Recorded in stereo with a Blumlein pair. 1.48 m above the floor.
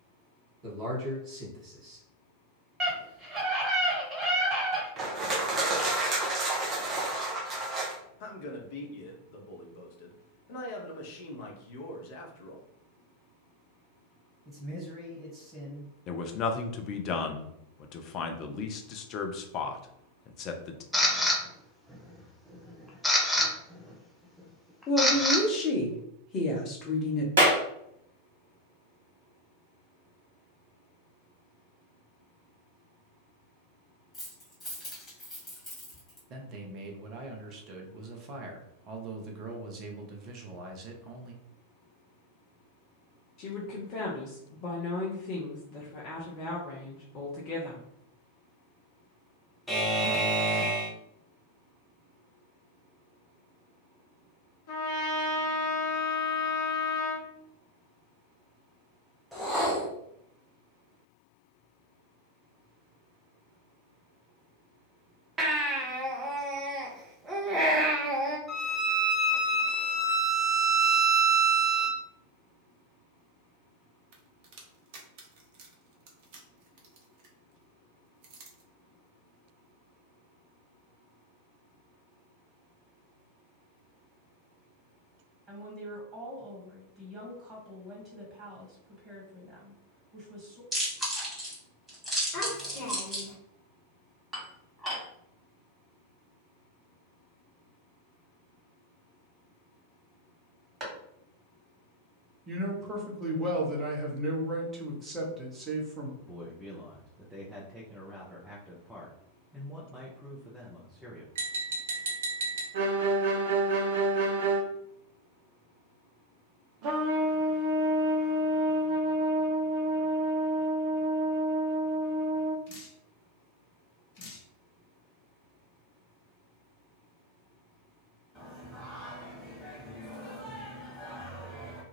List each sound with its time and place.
0.6 s a man speaking: 35° right, 1.6 m
2.8 s a scream: 20° right, 1.6 m
5.0 s crushing: 25° right, 0.7 m
8.2 s a man speaking: 45° left, 0.8 m
14.4 s a man speaking: 25° right, 1.7 m
16.1 s a man speaking: 35° left, 0.5 m
20.9 s a camera shutter: 5° right, 0.8 m
24.9 s a woman speaking: 30° left, 1.0 m
27.4 s a clap: 60° right, 1.3 m
34.1 s keys jangling: 15° left, 1.4 m
36.3 s a man speaking: 35° right, 0.7 m
43.4 s a woman speaking: 40° left, 0.6 m
49.7 s a buzzer: 5° left, 0.7 m
54.7 s a trumpet: 45° left, 1.0 m
59.3 s a whoosh: straight ahead, 0.8 m
65.4 s a baby crying: 15° right, 0.8 m
68.5 s a violin: 5° right, 0.6 m
74.1 s a crack: 45° right, 0.7 m
85.5 s a woman speaking: 25° right, 1.7 m
90.7 s chewing: 10° right, 1.5 m
92.3 s a child speaking: 5° right, 1.3 m
94.3 s dishes clattering: 10° right, 1.6 m
100.8 s a clap: 25° right, 1.7 m
102.5 s a man speaking: 20° right, 1.0 m
106.2 s a man speaking: 5° right, 0.7 m
111.3 s tapping: 65° right, 0.7 m
112.7 s a violin: 60° right, 0.6 m
116.8 s a trumpet: 40° right, 0.5 m
122.7 s dripping: 50° left, 1.3 m
128.3 s singing: straight ahead, 1.4 m